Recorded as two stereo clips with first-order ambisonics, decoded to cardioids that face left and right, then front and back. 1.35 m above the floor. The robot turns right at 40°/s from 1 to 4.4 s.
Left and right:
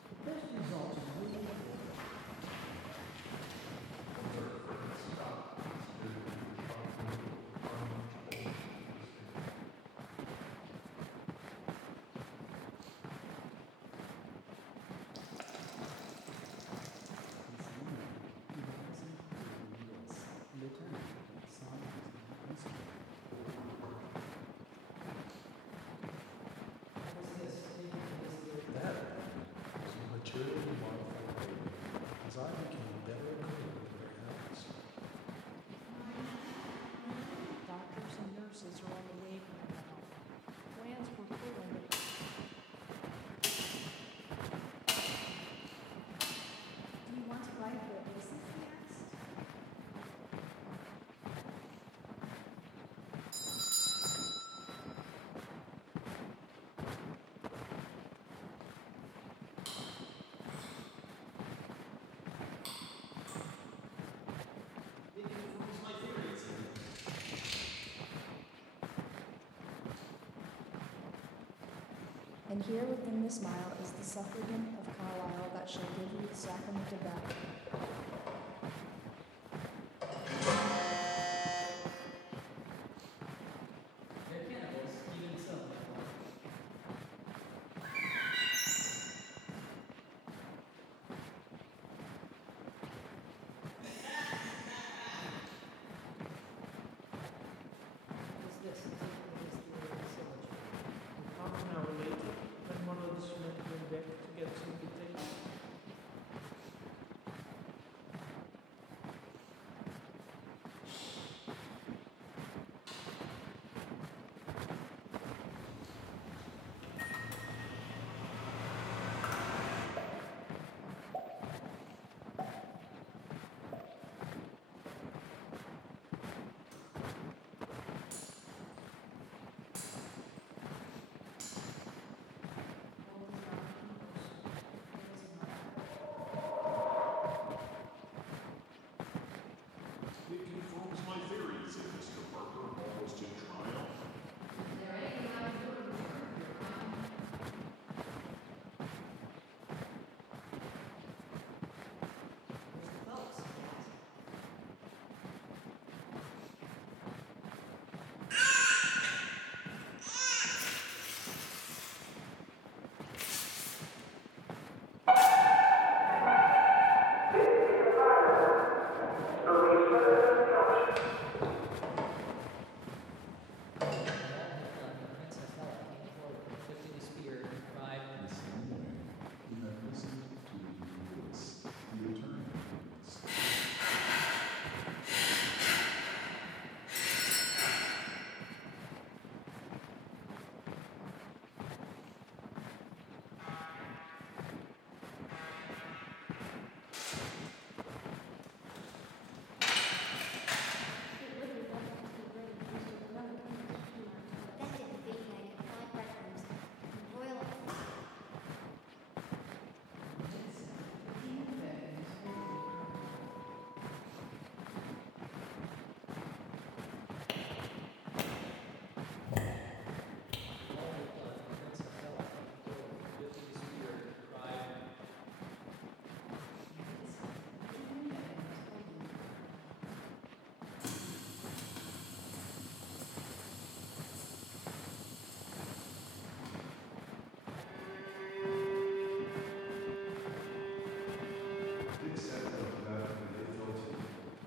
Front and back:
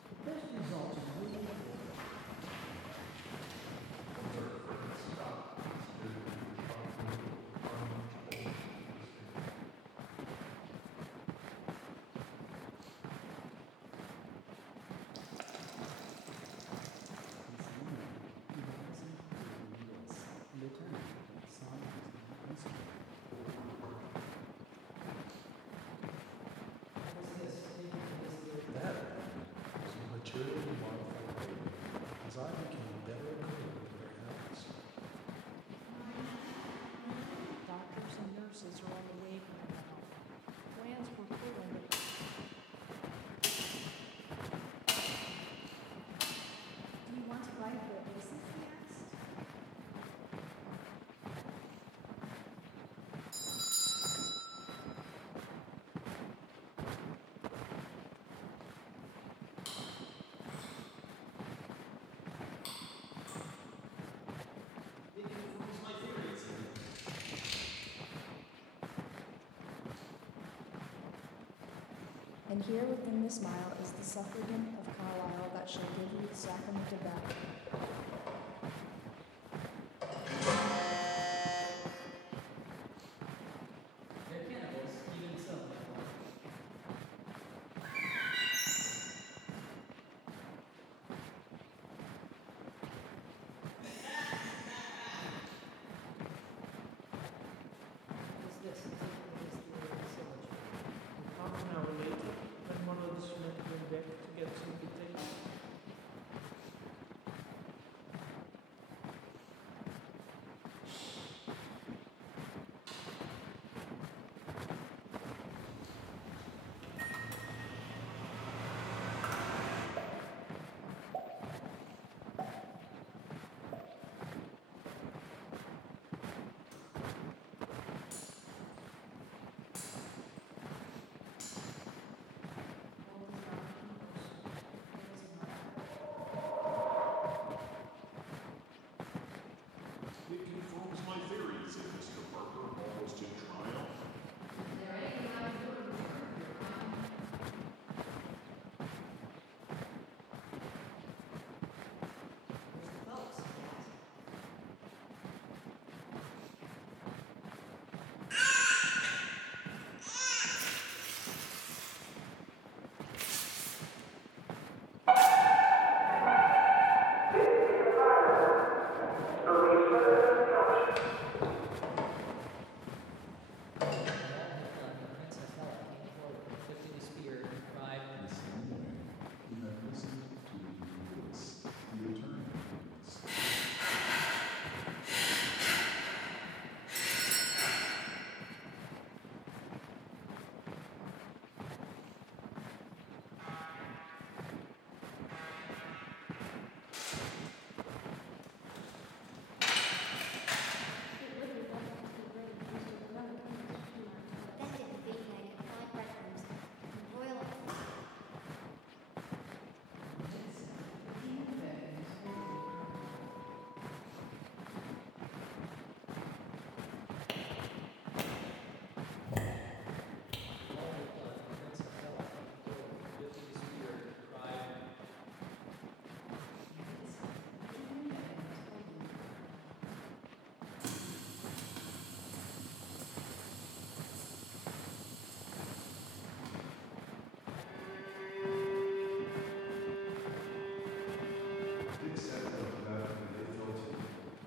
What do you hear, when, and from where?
0.1 s a man speaking: 140° right, 0.8 m; by 1.8 s 110° right, 0.8 m
1.9 s footsteps: 40° left, 2 m; by 4.0 s 170° left, 3 m
4.2 s a man speaking: 120° left, 1.8 m; by 9.3 s 130° left, 1.8 m
8.3 s a camera shutter: 155° right, 0.8 m
15.1 s boiling: 165° right, 0.6 m
17.5 s a man speaking: 170° right, 0.7 m
23.3 s knocking: 45° right, 2.5 m
27.0 s a man speaking: 45° left, 2 m
28.7 s a man speaking: 110° left, 1.0 m
35.6 s a cupboard door: 10° left, 3.5 m
37.7 s a woman speaking: 170° right, 0.5 m
41.9 s a pop: 30° left, 0.6 m
47.1 s a woman speaking: 150° left, 0.7 m
53.3 s a doorbell: 100° right, 1.9 m
59.6 s chewing: 35° right, 2.5 m
65.2 s a man speaking: 55° right, 3.5 m
66.8 s scissors: 5° right, 1.3 m
72.5 s a woman speaking: 5° right, 0.5 m
77.3 s a toilet flushing: 35° left, 1.2 m
80.7 s a buzzer: 100° right, 3 m
84.3 s a man speaking: 100° left, 1.8 m
87.8 s a bird: 120° right, 1.6 m
93.8 s laughter: 45° right, 2 m
98.3 s a man speaking: 130° right, 0.9 m
101.4 s a woman speaking: 170° right, 0.9 m
105.2 s a snare drum: straight ahead, 0.7 m
110.8 s breathing: 85° left, 1.7 m
112.9 s a snare drum: 165° right, 2 m
115.5 s a microwave: 130° left, 0.9 m
120.0 s a pop: 155° right, 0.8 m
126.7 s typing on a keyboard: 150° right, 2.5 m
128.1 s breaking glass: 65° right, 2.5 m
133.0 s a woman speaking: 175° left, 3 m
135.7 s a whoosh: 135° left, 2.5 m
140.3 s a man speaking: 165° right, 1.5 m
144.5 s a woman speaking: 50° right, 3.5 m
146.8 s a snare drum: 25° left, 0.6 m
152.7 s a man speaking: 55° right, 1.4 m
158.3 s a baby crying: 95° right, 1.2 m
160.6 s tearing paper: 150° left, 0.6 m
165.1 s a fire alarm: 130° right, 1.9 m
171.0 s a toilet flushing: 15° right, 0.9 m
174.2 s a man speaking: 155° right, 1.1 m
178.2 s a man speaking: 50° right, 1.4 m
183.3 s breathing: 65° left, 0.7 m
186.9 s a doorbell: 155° left, 0.7 m
193.4 s a buzzer: 145° left, 2.0 m
196.9 s dishes clattering: 40° left, 1.0 m
201.2 s a woman speaking: straight ahead, 1.6 m
204.6 s a woman speaking: 165° left, 1.1 m
207.5 s a splash: 10° right, 2.5 m
210.0 s a woman speaking: 30° right, 3.5 m
212.3 s a guitar: 60° left, 0.9 m
217.3 s a clap: 65° left, 0.7 m
220.6 s a man speaking: 50° right, 1.8 m
226.6 s a woman speaking: 25° right, 3 m
230.8 s a running tap: 155° left, 1.2 m
237.6 s a violin: 55° right, 3 m
242.0 s a man speaking: 5° left, 2 m